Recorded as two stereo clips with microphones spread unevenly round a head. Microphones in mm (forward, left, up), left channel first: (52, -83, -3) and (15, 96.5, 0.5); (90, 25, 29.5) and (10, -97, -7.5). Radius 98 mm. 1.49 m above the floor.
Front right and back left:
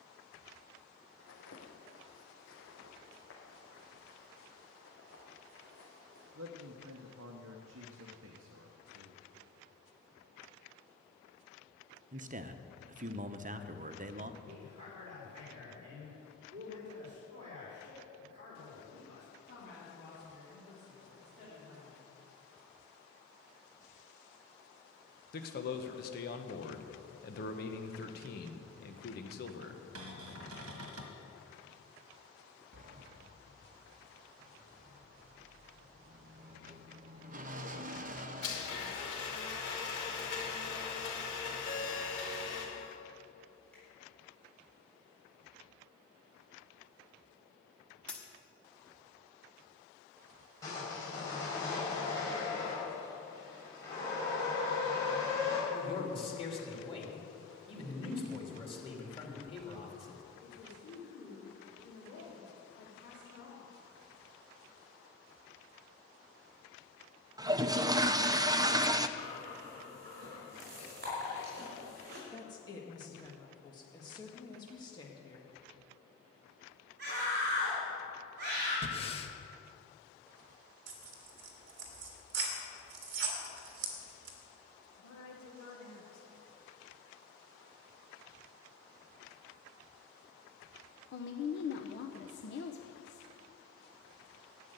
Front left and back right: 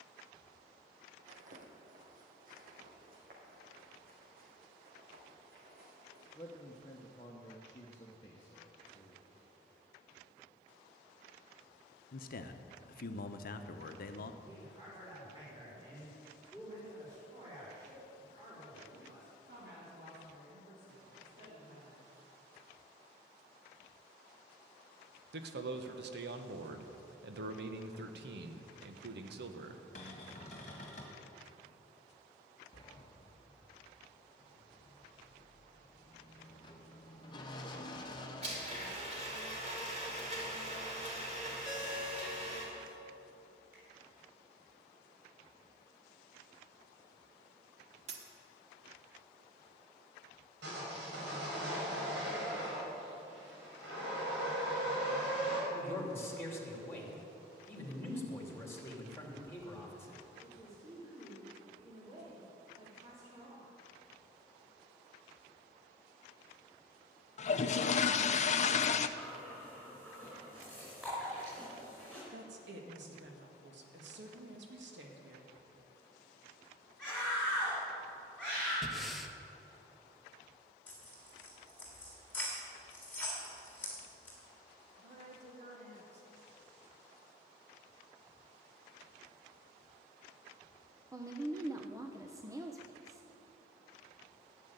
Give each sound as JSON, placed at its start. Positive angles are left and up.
{"t": 1.2, "sound": "footsteps", "azimuth_deg": -85, "distance_m": 3.0}
{"t": 6.3, "sound": "a man speaking", "azimuth_deg": 125, "distance_m": 0.9}
{"t": 12.1, "sound": "a man speaking", "azimuth_deg": 55, "distance_m": 0.8}
{"t": 14.4, "sound": "a man speaking", "azimuth_deg": 160, "distance_m": 4.5}
{"t": 19.4, "sound": "a woman speaking", "azimuth_deg": -120, "distance_m": 3.5}
{"t": 25.3, "sound": "a man speaking", "azimuth_deg": -125, "distance_m": 1.1}
{"t": 29.9, "sound": "a cupboard door", "azimuth_deg": 115, "distance_m": 1.5}
{"t": 32.7, "sound": "a sliding door", "azimuth_deg": 85, "distance_m": 0.8}
{"t": 38.4, "sound": "a blender", "azimuth_deg": -80, "distance_m": 5.5}
{"t": 41.6, "sound": "a ringtone", "azimuth_deg": -35, "distance_m": 1.6}
{"t": 43.7, "sound": "a finger snap", "azimuth_deg": -160, "distance_m": 4.0}
{"t": 48.1, "sound": "a dropped coin", "azimuth_deg": -160, "distance_m": 1.0}
{"t": 50.6, "sound": "sawing", "azimuth_deg": -155, "distance_m": 5.0}
{"t": 55.7, "sound": "a man speaking", "azimuth_deg": -15, "distance_m": 3.0}
{"t": 60.4, "sound": "a woman speaking", "azimuth_deg": -70, "distance_m": 3.5}
{"t": 67.4, "sound": "a toilet flushing", "azimuth_deg": 35, "distance_m": 0.5}
{"t": 69.2, "sound": "breathing", "azimuth_deg": 145, "distance_m": 5.0}
{"t": 72.3, "sound": "a woman speaking", "azimuth_deg": -150, "distance_m": 1.7}
{"t": 77.0, "sound": "a scream", "azimuth_deg": 145, "distance_m": 3.5}
{"t": 78.8, "sound": "breathing", "azimuth_deg": -25, "distance_m": 1.1}
{"t": 80.9, "sound": "tearing paper", "azimuth_deg": 130, "distance_m": 1.7}
{"t": 85.0, "sound": "a woman speaking", "azimuth_deg": -85, "distance_m": 1.7}
{"t": 91.1, "sound": "a woman speaking", "azimuth_deg": -50, "distance_m": 0.8}